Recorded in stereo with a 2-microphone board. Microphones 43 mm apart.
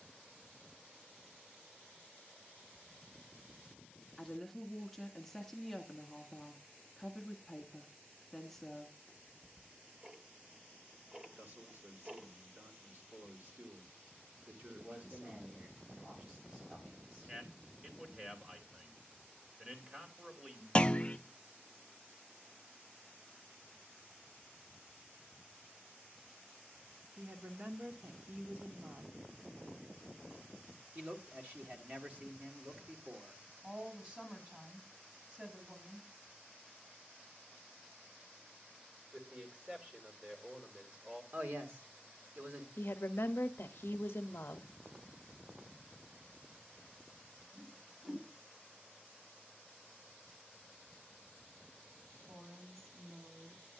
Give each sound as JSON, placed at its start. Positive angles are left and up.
{"t": 4.2, "sound": "a woman speaking", "side_deg": 5, "distance_m": 1.6}
{"t": 9.1, "sound": "ticking", "side_deg": -20, "distance_m": 0.8}
{"t": 11.4, "sound": "a man speaking", "side_deg": -65, "distance_m": 2.5}
{"t": 14.7, "sound": "a man speaking", "side_deg": -45, "distance_m": 7.0}
{"t": 17.3, "sound": "a man speaking", "side_deg": -25, "distance_m": 2.5}
{"t": 20.8, "sound": "a clunk", "side_deg": 25, "distance_m": 0.5}
{"t": 27.2, "sound": "a woman speaking", "side_deg": -50, "distance_m": 1.0}
{"t": 30.9, "sound": "a man speaking", "side_deg": -40, "distance_m": 1.9}
{"t": 33.6, "sound": "a woman speaking", "side_deg": -30, "distance_m": 5.0}
{"t": 39.1, "sound": "a man speaking", "side_deg": -30, "distance_m": 2.5}
{"t": 41.3, "sound": "a man speaking", "side_deg": -65, "distance_m": 2.0}
{"t": 42.8, "sound": "a woman speaking", "side_deg": 55, "distance_m": 0.8}
{"t": 47.5, "sound": "a whoosh", "side_deg": -20, "distance_m": 3.0}
{"t": 52.1, "sound": "a woman speaking", "side_deg": -70, "distance_m": 7.0}